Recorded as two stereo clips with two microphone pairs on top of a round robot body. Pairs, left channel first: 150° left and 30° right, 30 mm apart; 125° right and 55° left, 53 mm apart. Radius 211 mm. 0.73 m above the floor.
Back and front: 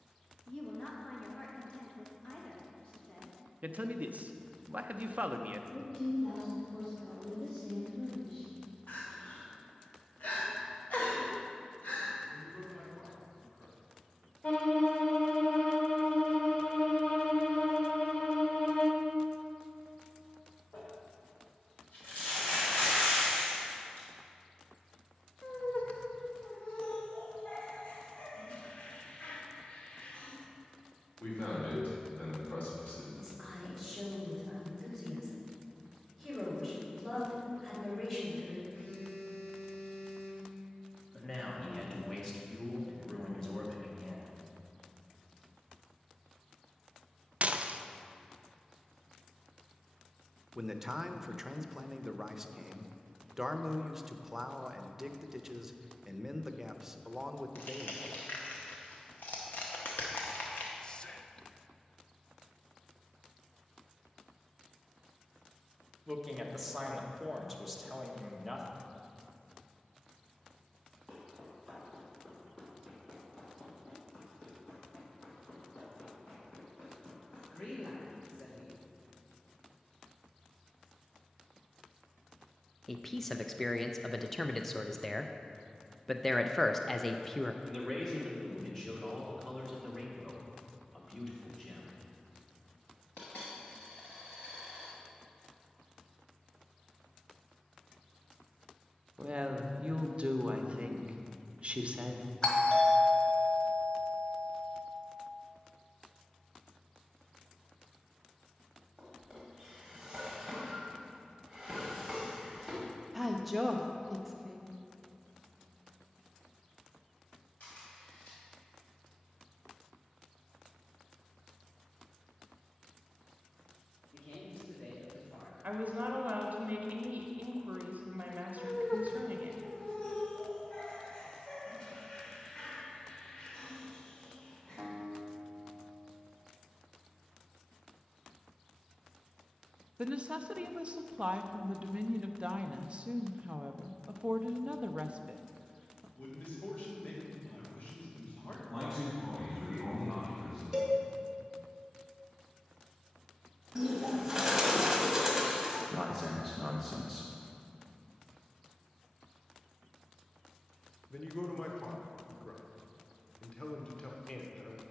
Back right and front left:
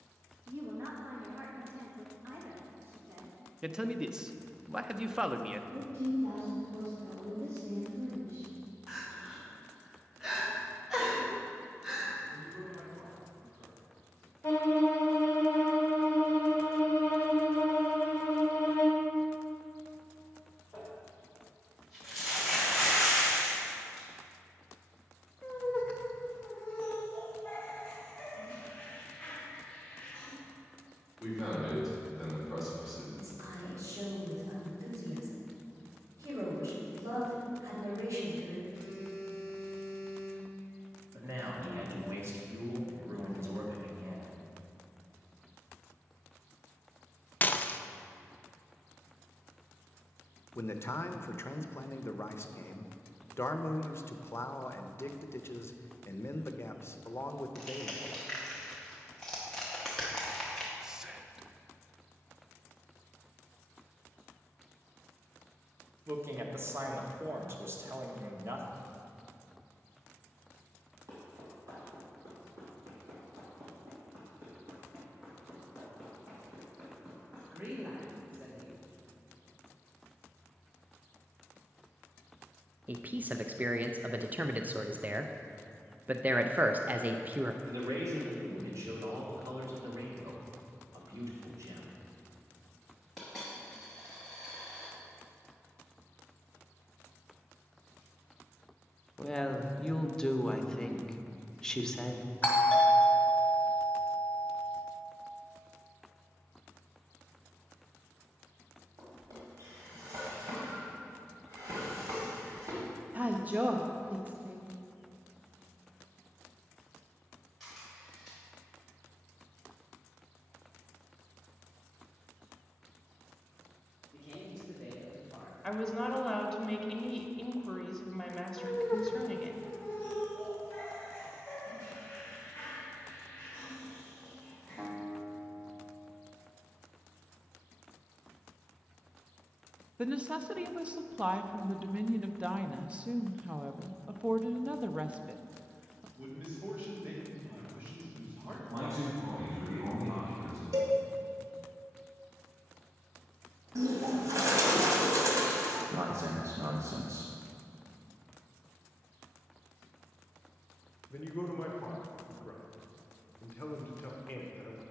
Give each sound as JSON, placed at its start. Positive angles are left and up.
{"t": 0.5, "sound": "a woman speaking", "azimuth_deg": 105, "distance_m": 1.6}
{"t": 3.6, "sound": "a man speaking", "azimuth_deg": -25, "distance_m": 0.6}
{"t": 5.7, "sound": "a woman speaking", "azimuth_deg": 90, "distance_m": 1.6}
{"t": 8.9, "sound": "crying", "azimuth_deg": 140, "distance_m": 1.3}
{"t": 12.3, "sound": "a man speaking", "azimuth_deg": 90, "distance_m": 3.0}
{"t": 14.4, "sound": "a violin", "azimuth_deg": -170, "distance_m": 1.2}
{"t": 20.7, "sound": "crumpling", "azimuth_deg": 140, "distance_m": 2.5}
{"t": 25.4, "sound": "laughter", "azimuth_deg": 175, "distance_m": 1.5}
{"t": 31.2, "sound": "a man speaking", "azimuth_deg": 140, "distance_m": 2.5}
{"t": 33.2, "sound": "a woman speaking", "azimuth_deg": 75, "distance_m": 2.5}
{"t": 38.7, "sound": "a phone buzzing", "azimuth_deg": 130, "distance_m": 2.0}
{"t": 41.1, "sound": "a man speaking", "azimuth_deg": 90, "distance_m": 1.9}
{"t": 47.4, "sound": "dishes clattering", "azimuth_deg": -70, "distance_m": 0.5}
{"t": 50.5, "sound": "a man speaking", "azimuth_deg": -110, "distance_m": 0.7}
{"t": 57.5, "sound": "crushing", "azimuth_deg": 155, "distance_m": 0.5}
{"t": 60.8, "sound": "whispering", "azimuth_deg": 135, "distance_m": 0.7}
{"t": 66.1, "sound": "a man speaking", "azimuth_deg": 60, "distance_m": 1.2}
{"t": 71.1, "sound": "footsteps", "azimuth_deg": 60, "distance_m": 1.9}
{"t": 77.5, "sound": "a man speaking", "azimuth_deg": 110, "distance_m": 1.4}
{"t": 82.9, "sound": "a man speaking", "azimuth_deg": 80, "distance_m": 0.6}
{"t": 87.7, "sound": "a man speaking", "azimuth_deg": 80, "distance_m": 1.7}
{"t": 93.2, "sound": "a dropped coin", "azimuth_deg": 145, "distance_m": 0.8}
{"t": 99.2, "sound": "a woman speaking", "azimuth_deg": -55, "distance_m": 0.9}
{"t": 102.4, "sound": "a doorbell", "azimuth_deg": -165, "distance_m": 1.8}
{"t": 109.0, "sound": "a drawer", "azimuth_deg": 65, "distance_m": 1.2}
{"t": 113.1, "sound": "a woman speaking", "azimuth_deg": 60, "distance_m": 0.8}
{"t": 117.6, "sound": "a camera shutter", "azimuth_deg": 145, "distance_m": 3.0}
{"t": 124.1, "sound": "a man speaking", "azimuth_deg": 160, "distance_m": 1.8}
{"t": 125.6, "sound": "a woman speaking", "azimuth_deg": -50, "distance_m": 1.1}
{"t": 128.6, "sound": "laughter", "azimuth_deg": -175, "distance_m": 1.6}
{"t": 134.8, "sound": "a guitar", "azimuth_deg": -5, "distance_m": 1.3}
{"t": 140.0, "sound": "a woman speaking", "azimuth_deg": -10, "distance_m": 0.6}
{"t": 146.2, "sound": "a man speaking", "azimuth_deg": 120, "distance_m": 1.8}
{"t": 148.7, "sound": "a man speaking", "azimuth_deg": 60, "distance_m": 2.0}
{"t": 150.7, "sound": "a cowbell", "azimuth_deg": 45, "distance_m": 1.0}
{"t": 153.8, "sound": "a bird", "azimuth_deg": 50, "distance_m": 1.6}
{"t": 155.9, "sound": "a man speaking", "azimuth_deg": 65, "distance_m": 0.7}
{"t": 161.1, "sound": "a man speaking", "azimuth_deg": -160, "distance_m": 1.1}